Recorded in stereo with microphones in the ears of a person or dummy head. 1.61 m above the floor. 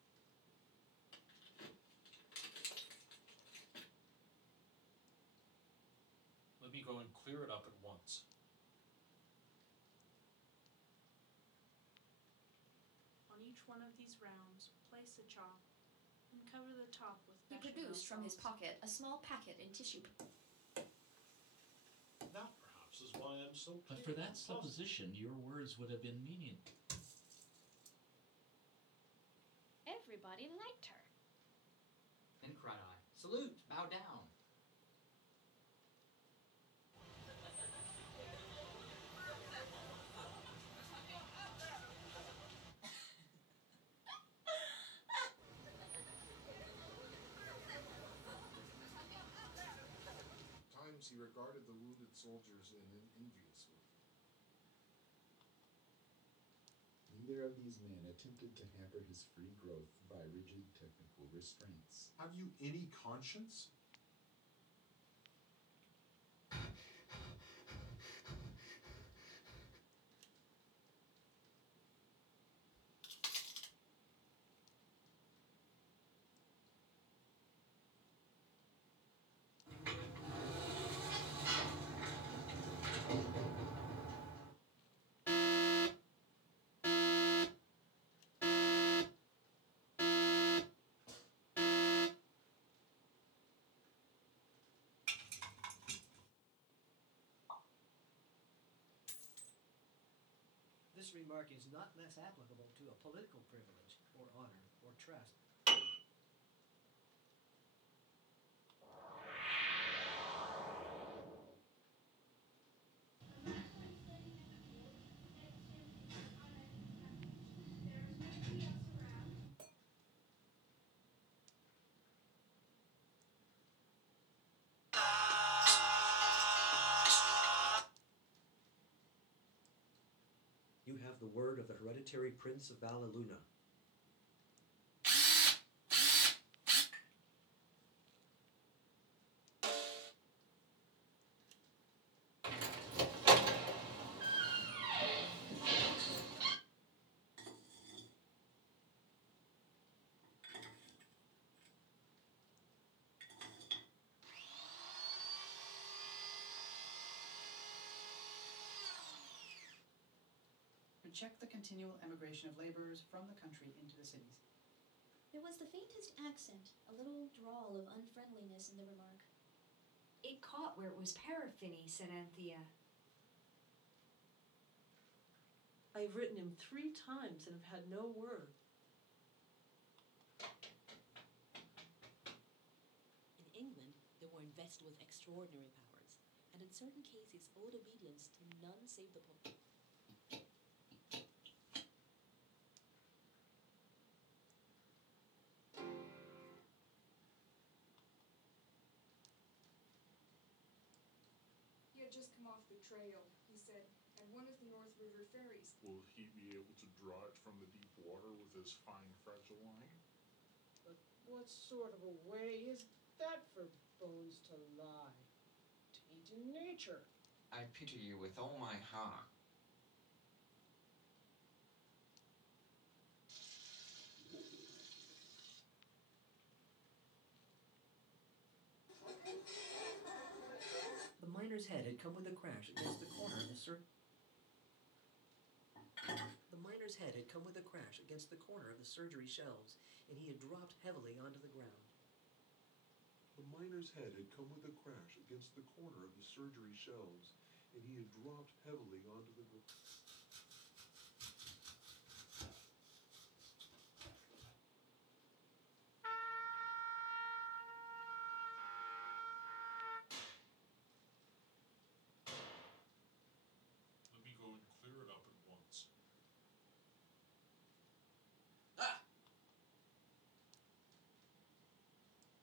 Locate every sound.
1.1 s keys jangling: 45° left (ahead or behind), 1.0 m
6.6 s a man speaking: 15° right (ahead or behind), 1.1 m
13.3 s a woman speaking: 75° right (ahead or behind), 0.9 m
17.5 s a woman speaking: 40° right (ahead or behind), 0.8 m
20.2 s tapping: 55° right (ahead or behind), 0.8 m
22.3 s a man speaking: 5° right (ahead or behind), 1.1 m
23.9 s a man speaking: 30° right (ahead or behind), 1.9 m
26.7 s a crack: 25° right (ahead or behind), 1.9 m
29.9 s a woman speaking: 10° left (ahead or behind), 0.5 m
32.4 s a man speaking: 65° left (ahead or behind), 1.1 m
36.9 s laughter: 5° left (ahead or behind), 1.4 m
42.8 s a giggle: 30° right (ahead or behind), 1.1 m
45.4 s laughter: 20° right (ahead or behind), 0.7 m
50.7 s a man speaking: 30° left (ahead or behind), 0.7 m
57.1 s a man speaking: 15° right (ahead or behind), 0.9 m
62.2 s a man speaking: 75° left (ahead or behind), 0.8 m
66.5 s breathing: 25° left (ahead or behind), 0.8 m
72.7 s a crack: 35° left (ahead or behind), 0.8 m
79.7 s a sliding door: 15° right (ahead or behind), 1.9 m
85.3 s an alarm: 15° left (ahead or behind), 1.2 m
91.1 s a gunshot: 20° left (ahead or behind), 0.9 m
95.1 s a rattle: 50° right (ahead or behind), 1.7 m
97.5 s a pop: 40° left (ahead or behind), 1.8 m
99.1 s a dropped coin: 35° left (ahead or behind), 2 m
100.9 s a man speaking: 30° right (ahead or behind), 0.7 m
105.7 s a piano: 35° right (ahead or behind), 1.5 m
108.8 s a whoosh: centre (ahead or behind), 1.7 m
113.2 s a child speaking: 25° right (ahead or behind), 1.8 m
119.6 s a clink: 25° right (ahead or behind), 1.7 m
124.9 s singing: 10° right (ahead or behind), 0.7 m
130.9 s a man speaking: 40° left (ahead or behind), 0.6 m
135.0 s a drill: 10° right (ahead or behind), 1.5 m
136.9 s tapping: 5° left (ahead or behind), 1.1 m
139.6 s a snare drum: 55° right (ahead or behind), 0.7 m
142.4 s a door slam: 25° right (ahead or behind), 1.0 m
147.4 s dishes clattering: 50° right (ahead or behind), 1.2 m
154.2 s a blender: 40° right (ahead or behind), 0.8 m
161.0 s a man speaking: 55° right (ahead or behind), 1.4 m
165.3 s a woman speaking: 45° right (ahead or behind), 1.0 m
170.2 s a woman speaking: 5° right (ahead or behind), 1.4 m
175.9 s a woman speaking: 10° right (ahead or behind), 0.8 m
180.4 s running footsteps: 20° left (ahead or behind), 2.0 m; by 182.4 s 15° left (ahead or behind), 1.6 m
183.4 s a woman speaking: 30° right (ahead or behind), 0.5 m
189.4 s ticking: 15° right (ahead or behind), 1.2 m
195.7 s a piano: 20° right (ahead or behind), 0.9 m
201.9 s a woman speaking: 50° left (ahead or behind), 1.3 m
205.8 s a man speaking: 10° left (ahead or behind), 0.7 m
210.8 s a woman speaking: 25° right (ahead or behind), 1.6 m
217.5 s a man speaking: 5° right (ahead or behind), 1.5 m
223.3 s a toilet flushing: 25° right (ahead or behind), 1.8 m
228.9 s a squeak: 60° left (ahead or behind), 0.8 m
231.2 s a man speaking: 35° right (ahead or behind), 0.6 m
232.8 s dishes clattering: 20° left (ahead or behind), 0.7 m
236.5 s a man speaking: 70° right (ahead or behind), 0.8 m
243.3 s a man speaking: 10° left (ahead or behind), 1.0 m
249.7 s chopping: 30° right (ahead or behind), 2 m
256.0 s a trumpet: 15° left (ahead or behind), 0.9 m
260.1 s a gunshot: 20° left (ahead or behind), 1.3 m
264.1 s a man speaking: 75° right (ahead or behind), 1.3 m
268.8 s a shout: 65° right (ahead or behind), 1.0 m